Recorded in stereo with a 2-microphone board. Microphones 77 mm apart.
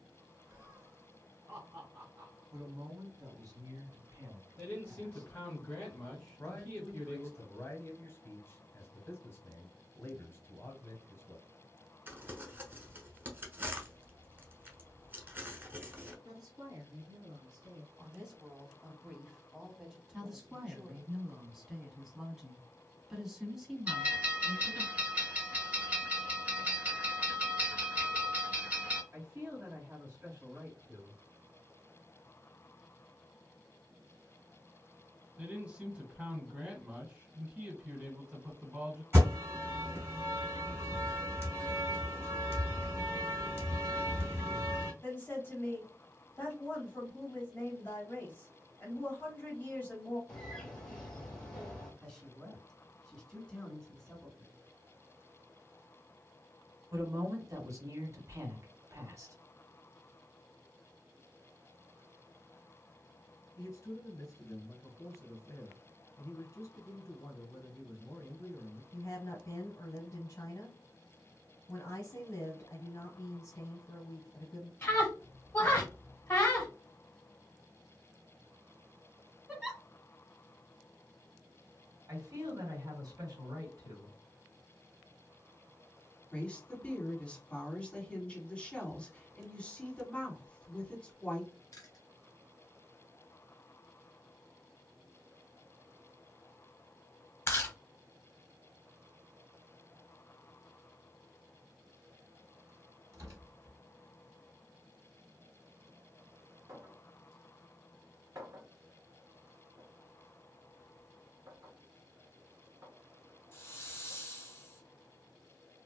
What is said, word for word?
For the moment that was near to panic. They didn't seem to pound Grant much. Brian he appeared able to the variety of your speech as the businessman labors to augment his wealth. Now the squire made no long stay. On this world of grief, all vegetarians. Now the squire made no long stay at his lodging, but as soon as he might, went to the. I feel that I have a special right to. They didn't seem to pound Grant much, and he appeared able to put the ball to close. Then said to me, that one from whom is named thy race, and who a hundred years and more. Has she left? She's too talented to celebrate. But a moment that was near to panic passed. He had stood in the midst of them like a horse at a fair, and he was just beginning to wonder whether he was more angry or angry. You have not been or lived in China? When I say lived, I do not mean staying for a week at a good... Ha! What? Ha! I feel that I have a special right to... Trace the beard as far as the hinge of the shells, and you see the mouth with its white...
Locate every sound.
0.5 s laughter: 25° right (ahead or behind), 1.0 m; by 2.4 s 35° right (ahead or behind), 2 m
2.5 s a man speaking: 50° right (ahead or behind), 1.5 m
4.6 s a man speaking: 20° left (ahead or behind), 1.3 m
6.4 s a man speaking: 30° left (ahead or behind), 1.0 m
12.1 s crumpling: 25° right (ahead or behind), 0.9 m
16.2 s a woman speaking: 50° right (ahead or behind), 1.8 m
18.0 s a woman speaking: 15° right (ahead or behind), 1.6 m
20.1 s a woman speaking: 5° right (ahead or behind), 1.9 m
23.9 s a bell: 25° right (ahead or behind), 2.5 m
29.1 s a man speaking: 30° right (ahead or behind), 1.4 m
35.4 s a man speaking: 15° right (ahead or behind), 1.6 m
39.1 s an alarm: 30° right (ahead or behind), 2.5 m
45.0 s a woman speaking: 25° left (ahead or behind), 1.7 m
50.3 s a bird: 10° left (ahead or behind), 1.6 m
52.0 s a man speaking: 10° left (ahead or behind), 2.5 m
56.9 s a man speaking: 45° right (ahead or behind), 1.4 m
63.6 s a man speaking: 35° left (ahead or behind), 1.4 m
68.9 s a woman speaking: 35° left (ahead or behind), 1.1 m
74.8 s a scream: 20° left (ahead or behind), 1.1 m
79.5 s a giggle: 5° right (ahead or behind), 1.1 m
82.1 s a man speaking: 50° right (ahead or behind), 1.9 m
86.3 s a woman speaking: 15° left (ahead or behind), 1.7 m
91.7 s chewing: 50° left (ahead or behind), 1.7 m
97.5 s chewing: 30° left (ahead or behind), 0.9 m
103.1 s tearing paper: 40° right (ahead or behind), 2 m
106.7 s a clink: 45° right (ahead or behind), 1.6 m
113.5 s a hiss: 30° left (ahead or behind), 0.9 m